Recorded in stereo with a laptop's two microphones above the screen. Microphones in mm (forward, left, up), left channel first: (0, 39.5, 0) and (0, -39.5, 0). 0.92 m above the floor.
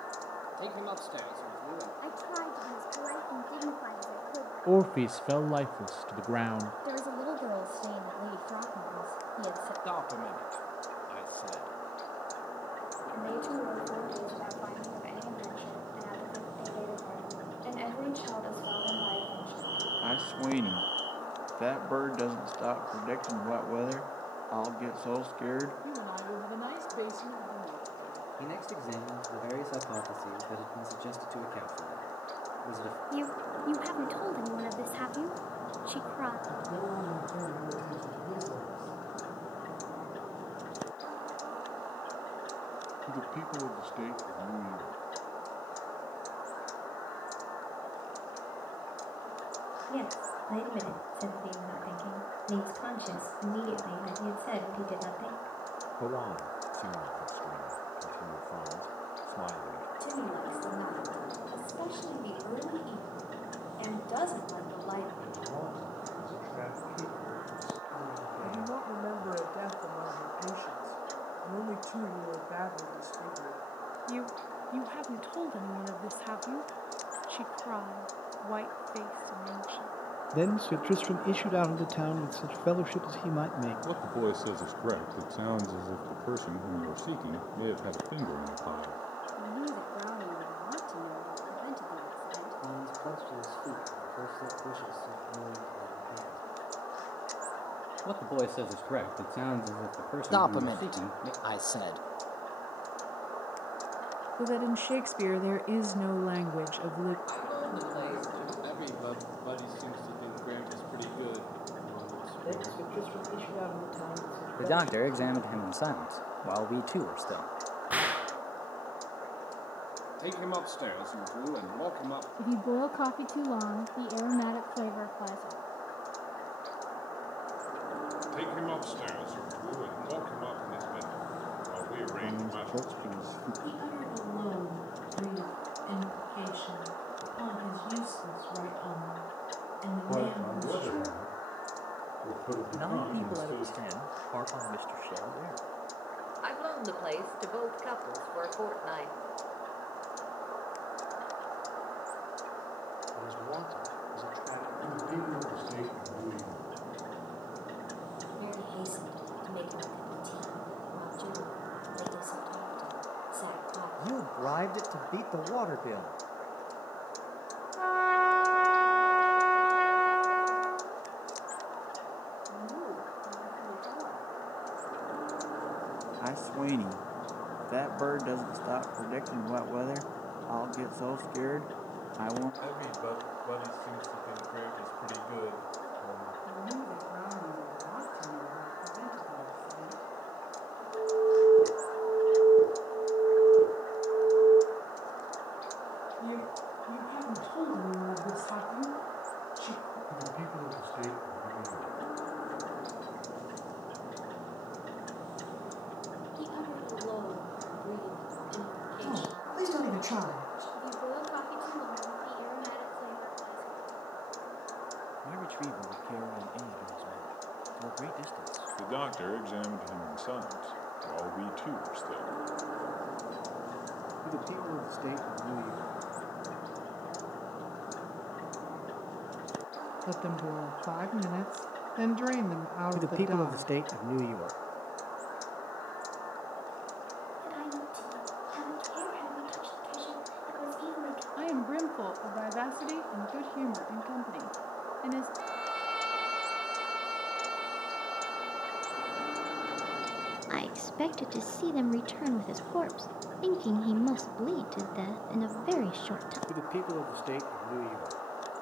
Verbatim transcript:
Take him upstairs with you. I tried to be as polite and dignified as I could. Orpheus fell lifeless to the ground. There was a little girl staying at Lady Throckmorton's. He had said, "Stop a minute," I said. And they two rode four days without finding of any adventure, and at the fifth day they departed. And every child is fallen by adventure. I Sweeney, if that bird doesn't stop predicting wet weather, I'll get so scared. You and I will have a nice basin of the night. He next examined the various hypotheses that had been suggested to account for them. Was it a... You, you haven't told anyone of this, have you? She cried. To the people of the state of New York. Yes, I admit it, said the being without thinking. And he was conscious immediately that he had said what he did not think. Go on, Senior Constrainer, continued Franz, smiling. Timmy likes the night, especially the early evening, and doesn't like the light of it. I do not remember a death among her patients, and only two who were badly disfigured. You, you haven't told anyone of this, have you? She cried, white-faced and anxious. Then Sir Tristram issued out of the town with such fellowship as he might make. What the boy says is correct. It sounds as if the person whom you're seeking may have had a finger in the pie. I knew that Brownie would want to know what prevented the accident. Hans clutched at his feet and first let bushes sink more into that hand. What the boy says is correct. It sounds as if the person Stop whom you're seeking... Stop a minute, I said. So that in Shakespeare there is no language of lip... Everybody seems to think Grant is pretty good. The doctor examined him in silence, while we too were still. Take him upstairs, you two, and walk him up. If you boil coffee too long, the aromatic flavor flies off. Take him upstairs, you two, and walk him up in his bed, while we arrange matters. He uttered a low, brief implication upon his useless right arm, and the man was sure. Nine people out of ten harp on Mister Shell there. I've loaned the place to both couples for a fortnight. What is wanted is a trap in the people of the state of New England. Mary hastened to make him a cup of tea, while Jim, Lady Southampton, sat quiet. You bribed it to beat the water bill. I Sweeney, if that bird doesn't stop predicting wet weather, I'll get so scared, I won't... Everybody seems to think Grant is pretty good. I knew that Brownie would want to know what prevented the accident. You, you haven't told anyone of this, have you? She... To the people of the state of New York. Please don't even try. If you boil coffee too long, the aromatic flavor flies. My retrieval would carry an aid in his mouth for a great distance. The doctor examined him in silence, while we too were still. To the people of the state of New York. Let them boil five minutes, then drain them out of the To the people dye. Of the state of New York. Of vivacity and good humor in company, and is I expected to see them return with his corpse, thinking he must bleed to death in a very short time. To the people of the state of New York.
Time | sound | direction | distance
0.6 | a man speaking | 65° right (ahead or behind) | 1.7 m
2.0 | a woman speaking | 45° left (ahead or behind) | 1.9 m
4.7 | a man speaking | 5° right (ahead or behind) | 0.5 m
6.8 | a woman speaking | 70° right (ahead or behind) | 2 m
9.8 | a man speaking | 15° left (ahead or behind) | 1.1 m
13.1 | a woman speaking | 20° left (ahead or behind) | 5.5 m
18.6 | a fire alarm | 45° right (ahead or behind) | 6 m
20.0 | a man speaking | 10° right (ahead or behind) | 1.1 m
25.8 | a woman speaking | 40° right (ahead or behind) | 2 m
28.4 | a man speaking | 40° left (ahead or behind) | 1.4 m
33.1 | a woman speaking | 20° right (ahead or behind) | 1.2 m
36.5 | a man speaking | 85° left | 6 m
43.1 | a man speaking | 10° right (ahead or behind) | 1.6 m
49.9 | a woman speaking | 20° left (ahead or behind) | 7 m
56.0 | a man speaking | 25° left (ahead or behind) | 0.7 m
60.0 | a woman speaking | 75° left (ahead or behind) | 5 m
65.2 | a man speaking | 35° right (ahead or behind) | 5 m
68.4 | a woman speaking | 35° right (ahead or behind) | 1.8 m
74.1 | a woman speaking | 20° right (ahead or behind) | 0.6 m
80.3 | a man speaking | 15° left (ahead or behind) | 0.5 m
83.8 | a man speaking | 55° right (ahead or behind) | 0.5 m
89.4 | a woman speaking | 65° right (ahead or behind) | 2 m
92.6 | a man speaking | 70° left (ahead or behind) | 3.5 m
98.0 | a man speaking | 30° left (ahead or behind) | 0.9 m
100.3 | a man speaking | 60° left (ahead or behind) | 0.5 m
104.4 | a woman speaking | 30° right (ahead or behind) | 1.0 m
107.3 | a woman speaking | 85° left | 9 m
108.6 | a man speaking | 65° left (ahead or behind) | 2.5 m
112.4 | a man speaking | 30° left (ahead or behind) | 2.5 m
114.6 | a man speaking | 40° left (ahead or behind) | 0.7 m
117.9 | a gunshot | 20° right (ahead or behind) | 3 m
120.2 | a man speaking | 50° left (ahead or behind) | 2 m
122.4 | a woman speaking | 60° left (ahead or behind) | 0.5 m
128.3 | a man speaking | 10° right (ahead or behind) | 4.5 m
132.2 | a man speaking | 45° right (ahead or behind) | 0.7 m
133.6 | a woman speaking | 30° left (ahead or behind) | 6.5 m
140.1 | a man speaking | 60° left (ahead or behind) | 8.5 m
142.7 | a man speaking | 30° right (ahead or behind) | 0.7 m
146.4 | a woman speaking | 20° right (ahead or behind) | 3 m
153.2 | a man speaking | 70° right (ahead or behind) | 2.5 m
154.8 | a man speaking | 15° right (ahead or behind) | 10 m
158.4 | a woman speaking | 85° right | 3.5 m
164.0 | a man speaking | 45° left (ahead or behind) | 1.1 m
167.8 | a trumpet | 5° left (ahead or behind) | 2 m
172.5 | a woman speaking | 65° right (ahead or behind) | 2 m
176.2 | a man speaking | 30° right (ahead or behind) | 0.6 m
182.6 | a man speaking | 35° left (ahead or behind) | 3.5 m
186.5 | a woman speaking | 25° right (ahead or behind) | 8 m
190.9 | an alarm | 70° right (ahead or behind) | 8.5 m
196.2 | a woman speaking | 70° left (ahead or behind) | 6.5 m
200.1 | a man speaking | 25° right (ahead or behind) | 6 m
206.4 | a woman speaking | 80° left | 4 m
209.0 | a man speaking | 45° right (ahead or behind) | 7 m
210.8 | a woman speaking | 80° left | 3.5 m
215.2 | a man speaking | 20° right (ahead or behind) | 0.7 m
218.8 | a man speaking | 10° left (ahead or behind) | 1.7 m
224.2 | a man speaking | 40° right (ahead or behind) | 1.3 m
230.1 | a woman speaking | 15° right (ahead or behind) | 1.5 m
232.9 | a man speaking | 30° right (ahead or behind) | 0.5 m
237.4 | a woman speaking | 15° right (ahead or behind) | 6.5 m
241.4 | a woman speaking | 15° right (ahead or behind) | 2.5 m
245.4 | a violin | 5° right (ahead or behind) | 2.5 m
250.5 | a woman speaking | 10° left (ahead or behind) | 1.1 m
256.5 | a man speaking | 25° left (ahead or behind) | 2.0 m